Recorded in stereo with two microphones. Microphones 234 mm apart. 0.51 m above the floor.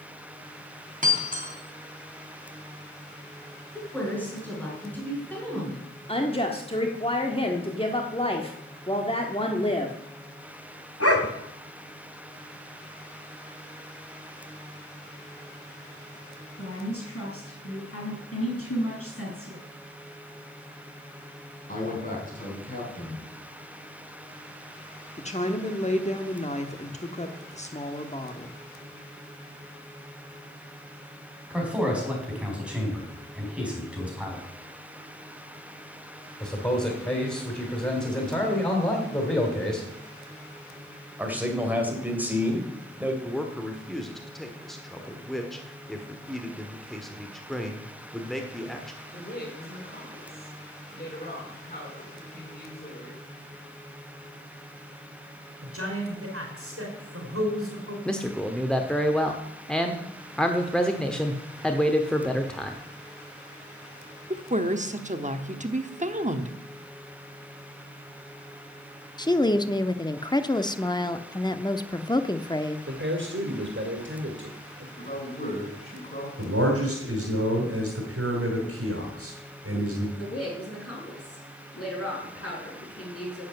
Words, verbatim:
Where is such a liking to be found? Unjust to require him to give up life while that one lived. I mistrust you haven't any too much sense here. I went back to tell the captain. The Chinaman laid down the knife and took up the smaller bottle. Carthoris left the council chamber and hastened to his pallet. The supposed case which he presents is entirely unlike the real case. Our signal hasn't been seen. The worker refuses to take this trouble, which, if repeated in the case of each grain, would make the action. The wig was in the comments. Later on, Howard became the exhibit. A giant bat stepped from hose to hose. Mister Gould knew that very well, and, armed with resignation, had waited for better time. But where is such a lackey to be found? She leaves me with an incredulous smile and that most provoking phrase. The Paris student was better attended to. The largest is known as the Pyramid of Cheops, and is in the wig was in the compass. Later on, Howard became the exhibit.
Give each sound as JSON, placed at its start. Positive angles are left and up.
{"t": 1.0, "sound": "breaking glass", "side_deg": -35, "distance_m": 3.0}
{"t": 3.8, "sound": "a woman speaking", "side_deg": 5, "distance_m": 6.0}
{"t": 6.1, "sound": "a woman speaking", "side_deg": 25, "distance_m": 1.2}
{"t": 11.0, "sound": "a dog barking", "side_deg": 80, "distance_m": 1.6}
{"t": 16.6, "sound": "a woman speaking", "side_deg": 75, "distance_m": 7.5}
{"t": 21.7, "sound": "a man speaking", "side_deg": 35, "distance_m": 4.5}
{"t": 25.2, "sound": "a woman speaking", "side_deg": 30, "distance_m": 1.1}
{"t": 31.5, "sound": "a man speaking", "side_deg": -5, "distance_m": 4.5}
{"t": 36.4, "sound": "a man speaking", "side_deg": 15, "distance_m": 2.5}
{"t": 41.2, "sound": "a man speaking", "side_deg": -5, "distance_m": 3.0}
{"t": 43.2, "sound": "a man speaking", "side_deg": 0, "distance_m": 1.4}
{"t": 49.1, "sound": "a woman speaking", "side_deg": 40, "distance_m": 5.0}
{"t": 55.6, "sound": "a man speaking", "side_deg": -65, "distance_m": 5.0}
{"t": 58.0, "sound": "a man speaking", "side_deg": 5, "distance_m": 1.0}
{"t": 64.3, "sound": "a woman speaking", "side_deg": -30, "distance_m": 1.0}
{"t": 69.2, "sound": "a woman speaking", "side_deg": 20, "distance_m": 0.7}
{"t": 72.9, "sound": "a man speaking", "side_deg": -55, "distance_m": 2.0}
{"t": 75.0, "sound": "a man speaking", "side_deg": 40, "distance_m": 5.0}
{"t": 76.4, "sound": "a man speaking", "side_deg": -75, "distance_m": 2.5}
{"t": 80.2, "sound": "a woman speaking", "side_deg": 80, "distance_m": 6.0}